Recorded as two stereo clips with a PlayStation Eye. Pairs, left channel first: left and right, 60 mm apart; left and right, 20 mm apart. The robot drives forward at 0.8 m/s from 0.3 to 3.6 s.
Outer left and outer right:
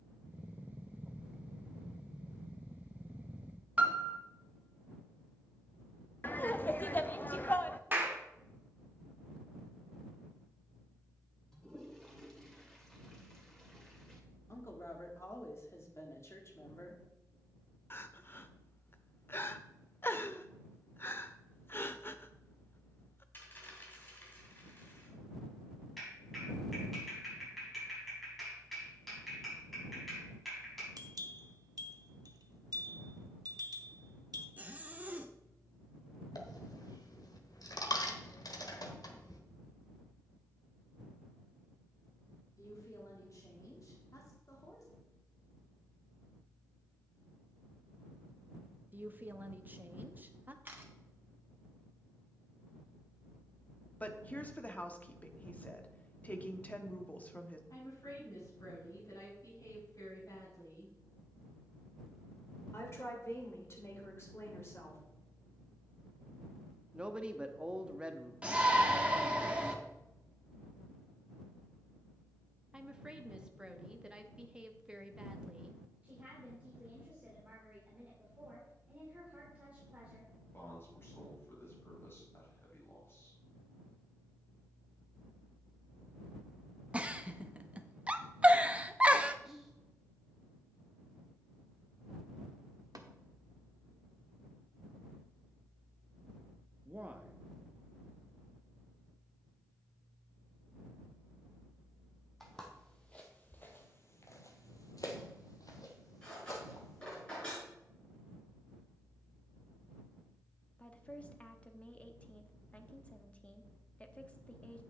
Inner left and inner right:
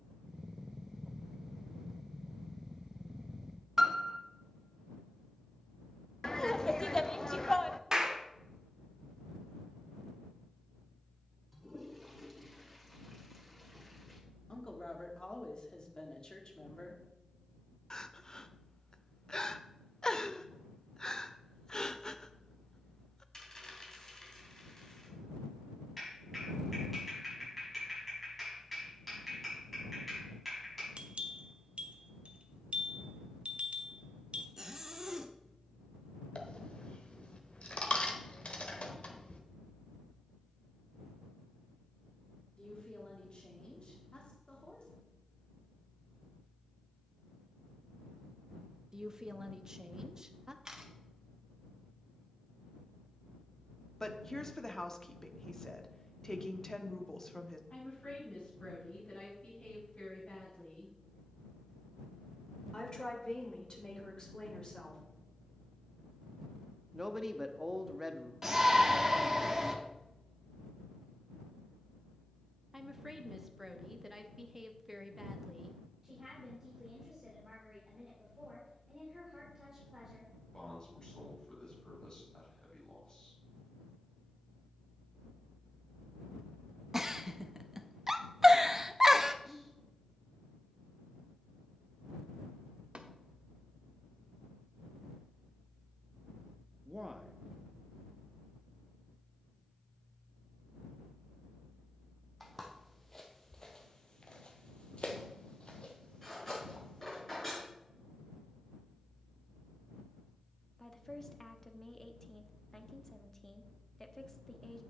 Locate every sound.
3.8 s a piano: 20° right (ahead or behind), 1.0 m
6.2 s laughter: 30° left (ahead or behind), 0.6 m
7.9 s a clap: 30° right (ahead or behind), 1.6 m
11.5 s a toilet flushing: 5° left (ahead or behind), 2 m
14.5 s a woman speaking: 45° left (ahead or behind), 1.6 m
17.9 s crying: 35° left (ahead or behind), 0.5 m
23.3 s a dropped coin: 35° left (ahead or behind), 2 m
26.0 s a clap: 5° left (ahead or behind), 5 m
31.0 s a bell: 80° right, 0.9 m
34.6 s a zipper: 25° right (ahead or behind), 0.7 m
36.4 s a dropped coin: 85° left, 1.2 m
42.6 s a woman speaking: 60° left (ahead or behind), 1.8 m
48.9 s a woman speaking: 30° right (ahead or behind), 0.7 m
50.6 s a camera shutter: 30° right (ahead or behind), 1.5 m
54.0 s a woman speaking: 25° left (ahead or behind), 1.0 m
57.7 s a woman speaking: 70° left (ahead or behind), 4.5 m
62.7 s a woman speaking: 45° left (ahead or behind), 2.5 m
66.9 s a man speaking: 15° right (ahead or behind), 0.9 m
68.4 s a shout: 20° right (ahead or behind), 1.4 m
72.7 s a woman speaking: 15° right (ahead or behind), 0.7 m
76.0 s a woman speaking: 20° right (ahead or behind), 2.5 m
80.5 s a man speaking: 40° left (ahead or behind), 3.5 m
86.9 s a giggle: 20° right (ahead or behind), 0.5 m
89.4 s whispering: 5° right (ahead or behind), 1.3 m
93.0 s tapping: 75° right (ahead or behind), 0.9 m
96.8 s a man speaking: 25° right (ahead or behind), 0.8 m
102.4 s footsteps: 5° left (ahead or behind), 1.9 m; by 107.2 s 55° left (ahead or behind), 2.5 m
106.2 s cutlery clinking: 20° left (ahead or behind), 5.5 m
110.8 s a woman speaking: 20° left (ahead or behind), 0.9 m